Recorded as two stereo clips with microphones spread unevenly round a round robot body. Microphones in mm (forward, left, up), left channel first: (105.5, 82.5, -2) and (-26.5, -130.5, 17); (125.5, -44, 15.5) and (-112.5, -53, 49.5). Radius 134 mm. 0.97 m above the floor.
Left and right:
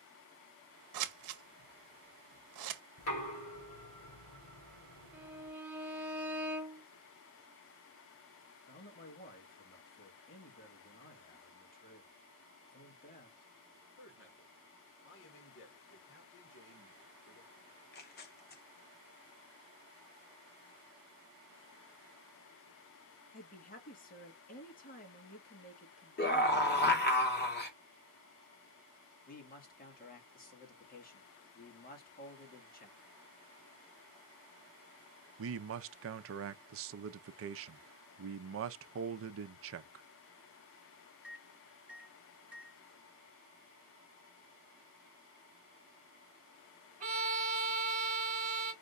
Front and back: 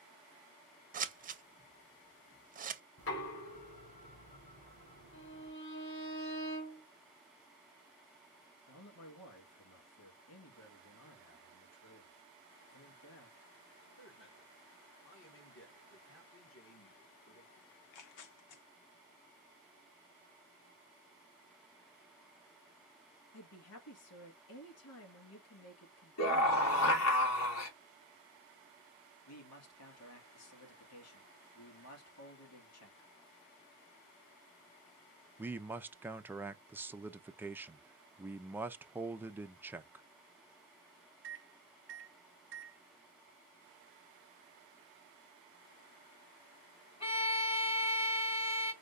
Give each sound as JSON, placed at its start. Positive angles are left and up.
{"t": 0.9, "sound": "scissors", "azimuth_deg": -120, "distance_m": 0.8}
{"t": 3.0, "sound": "knocking", "azimuth_deg": 45, "distance_m": 2.5}
{"t": 5.1, "sound": "a violin", "azimuth_deg": -35, "distance_m": 1.6}
{"t": 8.7, "sound": "a man speaking", "azimuth_deg": 5, "distance_m": 1.6}
{"t": 14.0, "sound": "a man speaking", "azimuth_deg": 25, "distance_m": 1.9}
{"t": 17.7, "sound": "tearing paper", "azimuth_deg": 5, "distance_m": 0.8}
{"t": 23.3, "sound": "a woman speaking", "azimuth_deg": 5, "distance_m": 1.5}
{"t": 26.2, "sound": "a scream", "azimuth_deg": 10, "distance_m": 2.5}
{"t": 29.3, "sound": "a man speaking", "azimuth_deg": 5, "distance_m": 1.8}
{"t": 35.4, "sound": "a man speaking", "azimuth_deg": -90, "distance_m": 0.6}
{"t": 41.2, "sound": "a microwave", "azimuth_deg": 150, "distance_m": 0.5}
{"t": 47.0, "sound": "a violin", "azimuth_deg": -65, "distance_m": 1.6}